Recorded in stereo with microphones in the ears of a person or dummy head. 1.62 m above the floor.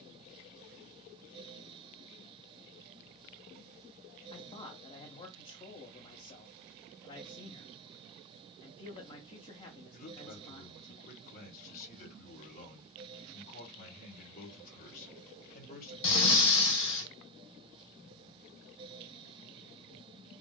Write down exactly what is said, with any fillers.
I thought that I had more control over myself, but I've seen her, and feel that my future happiness depends upon... With a quick glance to see that we were alone, she caught my hand in both of hers, and burst into...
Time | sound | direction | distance
4.3 | a man speaking | 30° left (ahead or behind) | 0.6 m
9.9 | a man speaking | 45° left (ahead or behind) | 1.3 m
16.0 | breathing | 35° left (ahead or behind) | 1.4 m